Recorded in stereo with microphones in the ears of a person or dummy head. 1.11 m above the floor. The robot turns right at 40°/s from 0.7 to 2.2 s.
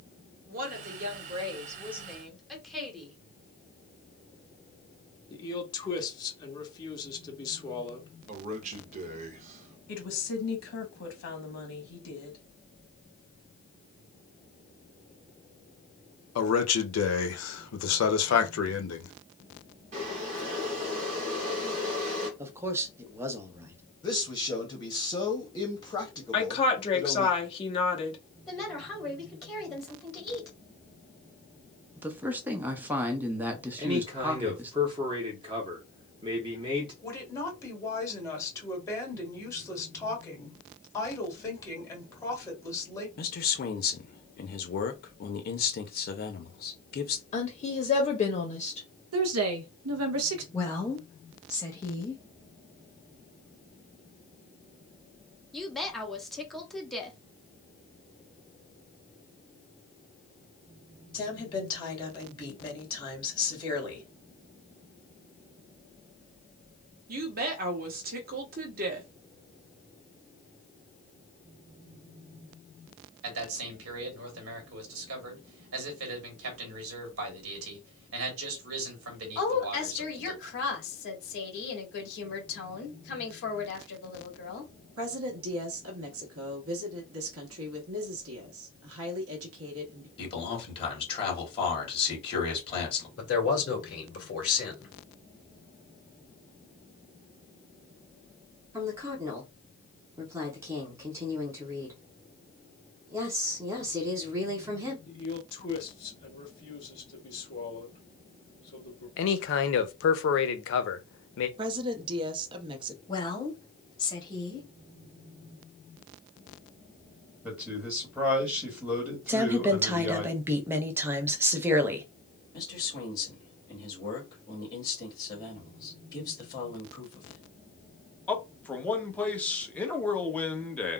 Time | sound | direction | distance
0.5 | a woman speaking | 60° right | 1.1 m
5.3 | a man speaking | 20° left (ahead or behind) | 0.8 m
8.3 | a man speaking | 40° right (ahead or behind) | 0.8 m
9.9 | a woman speaking | 75° left (ahead or behind) | 0.8 m
16.4 | a man speaking | 80° left | 0.6 m
19.9 | boiling | 30° right (ahead or behind) | 1.1 m
22.4 | a man speaking | 15° right (ahead or behind) | 0.6 m
24.0 | a man speaking | 20° left (ahead or behind) | 0.6 m
26.3 | a woman speaking | 35° left (ahead or behind) | 1.0 m
28.5 | a woman speaking | 15° left (ahead or behind) | 1.4 m
32.0 | a man speaking | 10° right (ahead or behind) | 0.5 m
33.8 | a man speaking | 25° right (ahead or behind) | 0.7 m
37.0 | a woman speaking | 15° left (ahead or behind) | 1.4 m
43.2 | a man speaking | 45° left (ahead or behind) | 0.5 m
47.3 | a woman speaking | 35° left (ahead or behind) | 0.6 m
49.1 | a woman speaking | 80° right | 0.5 m
50.5 | a woman speaking | 15° left (ahead or behind) | 0.6 m
55.5 | a woman speaking | centre (ahead or behind) | 0.6 m
61.1 | a woman speaking | 25° left (ahead or behind) | 1.8 m
67.1 | a woman speaking | 45° right (ahead or behind) | 0.7 m
73.2 | a man speaking | 75° right (ahead or behind) | 1.3 m
79.3 | a woman speaking | 60° left (ahead or behind) | 1.5 m
85.0 | a woman speaking | 70° right (ahead or behind) | 0.9 m
90.2 | a man speaking | 30° left (ahead or behind) | 1.8 m
93.2 | a man speaking | 70° left (ahead or behind) | 2.0 m
98.7 | a woman speaking | 15° right (ahead or behind) | 0.7 m
105.0 | a man speaking | 35° left (ahead or behind) | 1.8 m
109.2 | a man speaking | 65° left (ahead or behind) | 0.5 m
111.6 | a woman speaking | 25° right (ahead or behind) | 0.6 m
113.1 | a woman speaking | 20° left (ahead or behind) | 0.7 m
117.4 | a man speaking | centre (ahead or behind) | 1.1 m
119.3 | a woman speaking | 15° right (ahead or behind) | 0.5 m
122.5 | a man speaking | 25° left (ahead or behind) | 1.4 m
128.3 | a man speaking | 10° left (ahead or behind) | 0.8 m